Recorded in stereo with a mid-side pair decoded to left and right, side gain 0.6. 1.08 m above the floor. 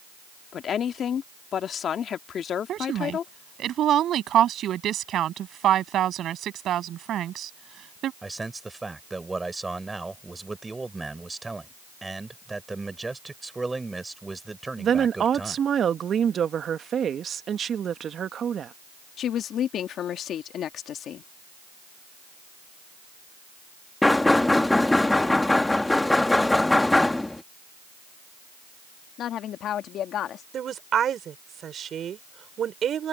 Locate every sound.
0.5 s a woman speaking: 45° left
2.7 s a woman speaking: 50° right
8.2 s a man speaking: 15° right
14.8 s a woman speaking: 40° right
19.2 s a woman speaking: 50° left
24.0 s knocking: 10° left
29.2 s a woman speaking: 55° left
30.5 s a woman speaking: 45° right